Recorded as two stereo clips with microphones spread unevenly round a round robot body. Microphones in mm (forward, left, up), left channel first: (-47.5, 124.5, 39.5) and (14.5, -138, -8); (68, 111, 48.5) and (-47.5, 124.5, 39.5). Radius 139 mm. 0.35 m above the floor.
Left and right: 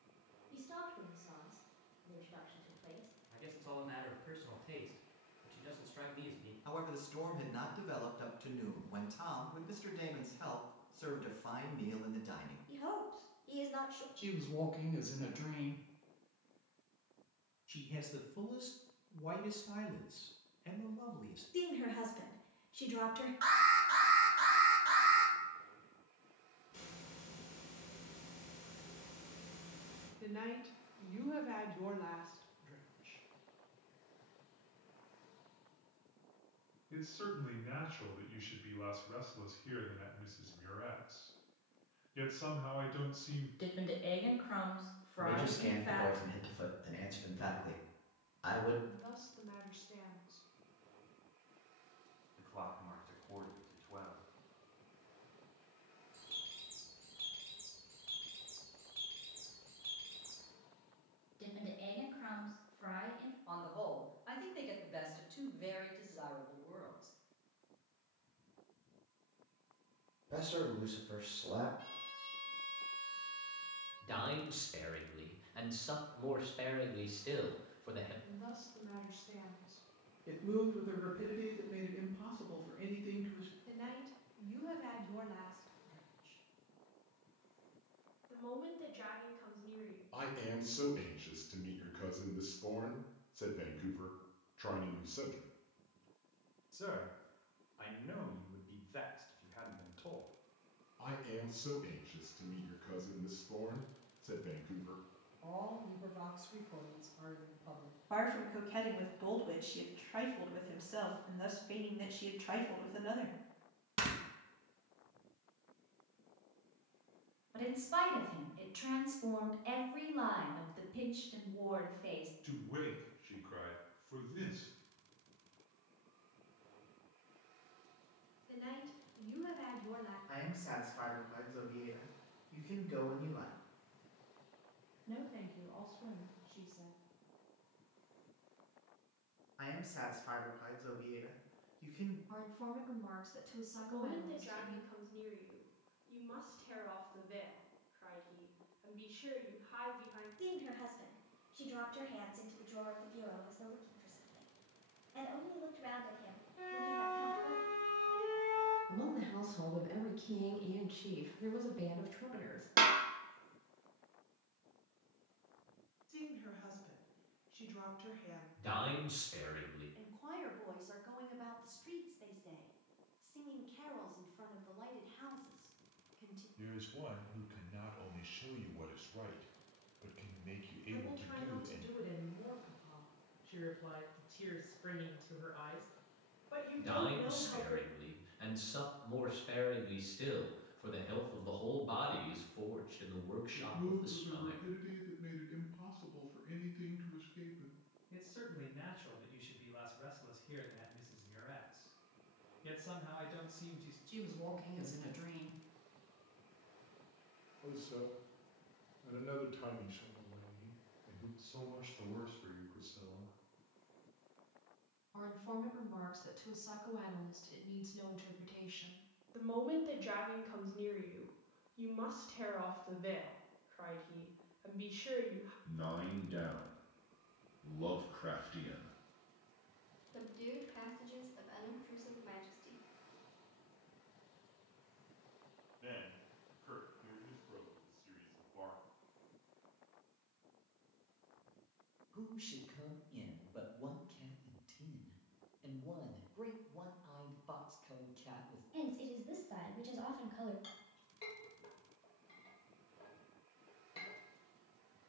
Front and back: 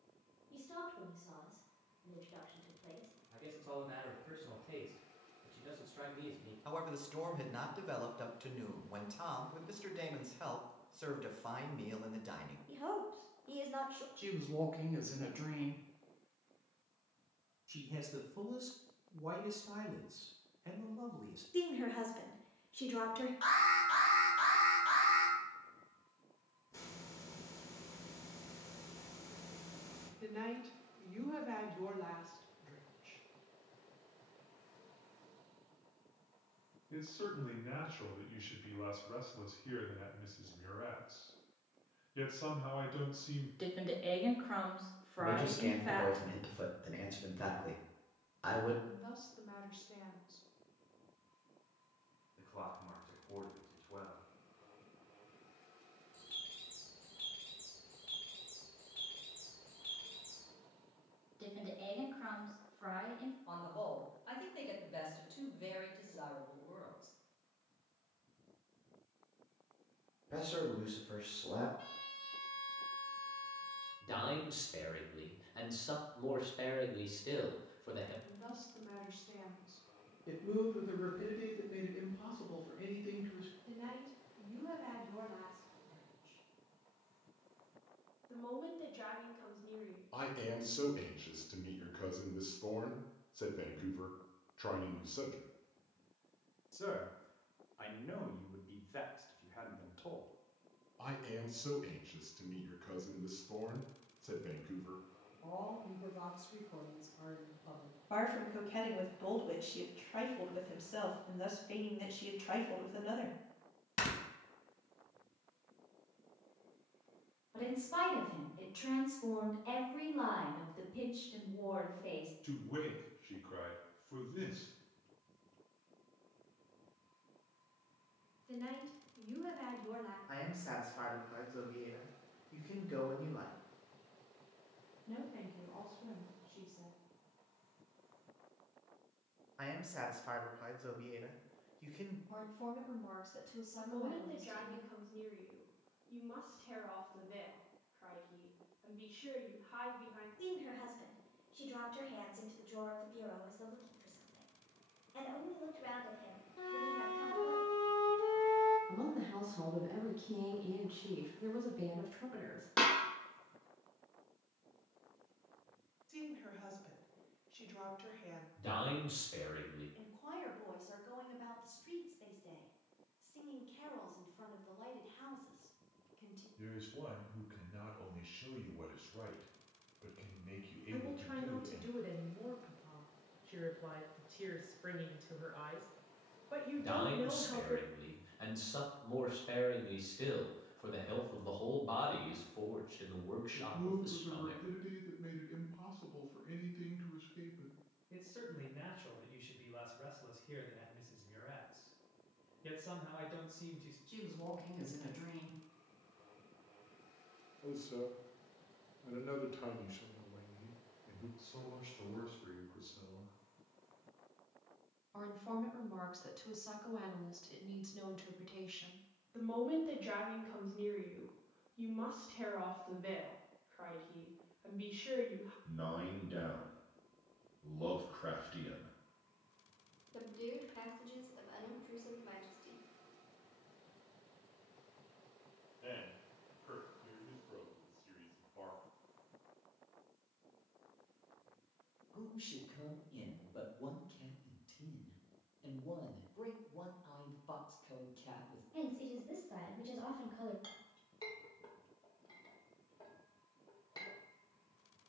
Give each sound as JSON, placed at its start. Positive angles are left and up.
{"t": 0.5, "sound": "a woman speaking", "azimuth_deg": -40, "distance_m": 1.5}
{"t": 3.3, "sound": "a man speaking", "azimuth_deg": -140, "distance_m": 1.2}
{"t": 6.7, "sound": "a man speaking", "azimuth_deg": 95, "distance_m": 1.2}
{"t": 12.7, "sound": "a woman speaking", "azimuth_deg": 130, "distance_m": 0.8}
{"t": 14.2, "sound": "a woman speaking", "azimuth_deg": 170, "distance_m": 0.9}
{"t": 17.7, "sound": "a man speaking", "azimuth_deg": 155, "distance_m": 0.9}
{"t": 21.5, "sound": "a woman speaking", "azimuth_deg": 55, "distance_m": 1.1}
{"t": 23.4, "sound": "an alarm", "azimuth_deg": -40, "distance_m": 0.9}
{"t": 26.7, "sound": "a hiss", "azimuth_deg": 45, "distance_m": 0.8}
{"t": 30.2, "sound": "a woman speaking", "azimuth_deg": -120, "distance_m": 0.8}
{"t": 36.9, "sound": "a man speaking", "azimuth_deg": 30, "distance_m": 2.0}
{"t": 43.6, "sound": "a woman speaking", "azimuth_deg": 85, "distance_m": 0.8}
{"t": 45.2, "sound": "a man speaking", "azimuth_deg": 70, "distance_m": 1.4}
{"t": 48.9, "sound": "a woman speaking", "azimuth_deg": 25, "distance_m": 1.0}
{"t": 52.4, "sound": "a man speaking", "azimuth_deg": -10, "distance_m": 1.7}
{"t": 56.1, "sound": "a bird", "azimuth_deg": -60, "distance_m": 0.7}
{"t": 61.4, "sound": "a woman speaking", "azimuth_deg": 140, "distance_m": 1.5}
{"t": 63.5, "sound": "a man speaking", "azimuth_deg": 10, "distance_m": 1.7}
{"t": 70.3, "sound": "a man speaking", "azimuth_deg": -90, "distance_m": 1.4}
{"t": 71.8, "sound": "a violin", "azimuth_deg": 25, "distance_m": 1.6}
{"t": 74.0, "sound": "a man speaking", "azimuth_deg": 5, "distance_m": 1.0}
{"t": 78.2, "sound": "a woman speaking", "azimuth_deg": 15, "distance_m": 1.2}
{"t": 80.3, "sound": "a man speaking", "azimuth_deg": -20, "distance_m": 0.9}
{"t": 83.7, "sound": "a woman speaking", "azimuth_deg": -150, "distance_m": 0.9}
{"t": 88.3, "sound": "a woman speaking", "azimuth_deg": 40, "distance_m": 2.0}
{"t": 90.1, "sound": "a man speaking", "azimuth_deg": 30, "distance_m": 1.1}
{"t": 96.7, "sound": "a man speaking", "azimuth_deg": 20, "distance_m": 0.9}
{"t": 101.0, "sound": "a man speaking", "azimuth_deg": 85, "distance_m": 1.7}
{"t": 105.4, "sound": "a woman speaking", "azimuth_deg": -15, "distance_m": 1.5}
{"t": 108.1, "sound": "a woman speaking", "azimuth_deg": 0, "distance_m": 1.9}
{"t": 114.0, "sound": "snoring", "azimuth_deg": -5, "distance_m": 0.8}
{"t": 117.5, "sound": "a woman speaking", "azimuth_deg": -60, "distance_m": 1.4}
{"t": 122.4, "sound": "a man speaking", "azimuth_deg": 25, "distance_m": 1.9}
{"t": 128.5, "sound": "a woman speaking", "azimuth_deg": 105, "distance_m": 1.7}
{"t": 130.3, "sound": "a man speaking", "azimuth_deg": 30, "distance_m": 1.1}
{"t": 135.1, "sound": "a woman speaking", "azimuth_deg": -20, "distance_m": 1.4}
{"t": 139.6, "sound": "a man speaking", "azimuth_deg": 100, "distance_m": 1.1}
{"t": 142.3, "sound": "a woman speaking", "azimuth_deg": -40, "distance_m": 2.0}
{"t": 143.8, "sound": "a woman speaking", "azimuth_deg": -65, "distance_m": 1.1}
{"t": 150.4, "sound": "a woman speaking", "azimuth_deg": 20, "distance_m": 1.4}
{"t": 156.6, "sound": "a flute", "azimuth_deg": 40, "distance_m": 0.7}
{"t": 158.9, "sound": "a woman speaking", "azimuth_deg": 155, "distance_m": 1.3}
{"t": 162.8, "sound": "a snare drum", "azimuth_deg": -90, "distance_m": 0.7}
{"t": 166.1, "sound": "a woman speaking", "azimuth_deg": 85, "distance_m": 1.6}
{"t": 168.6, "sound": "a man speaking", "azimuth_deg": 25, "distance_m": 2.0}
{"t": 169.9, "sound": "a woman speaking", "azimuth_deg": 5, "distance_m": 1.5}
{"t": 176.6, "sound": "a man speaking", "azimuth_deg": -115, "distance_m": 1.1}
{"t": 180.9, "sound": "a woman speaking", "azimuth_deg": 100, "distance_m": 1.8}
{"t": 186.8, "sound": "a man speaking", "azimuth_deg": 50, "distance_m": 1.9}
{"t": 193.5, "sound": "a man speaking", "azimuth_deg": 50, "distance_m": 1.9}
{"t": 198.1, "sound": "a man speaking", "azimuth_deg": 60, "distance_m": 2.0}
{"t": 204.1, "sound": "a woman speaking", "azimuth_deg": -90, "distance_m": 1.5}
{"t": 207.6, "sound": "a man speaking", "azimuth_deg": 25, "distance_m": 0.8}
{"t": 211.4, "sound": "a man speaking", "azimuth_deg": -35, "distance_m": 1.3}
{"t": 215.1, "sound": "a woman speaking", "azimuth_deg": 90, "distance_m": 1.5}
{"t": 219.3, "sound": "a woman speaking", "azimuth_deg": -125, "distance_m": 1.0}
{"t": 225.7, "sound": "a man speaking", "azimuth_deg": 70, "distance_m": 1.7}
{"t": 230.1, "sound": "a woman speaking", "azimuth_deg": 25, "distance_m": 1.6}
{"t": 235.8, "sound": "a man speaking", "azimuth_deg": -35, "distance_m": 2.0}
{"t": 242.1, "sound": "a man speaking", "azimuth_deg": -5, "distance_m": 1.1}
{"t": 248.7, "sound": "a woman speaking", "azimuth_deg": -120, "distance_m": 1.2}
{"t": 250.6, "sound": "a clink", "azimuth_deg": 30, "distance_m": 1.0}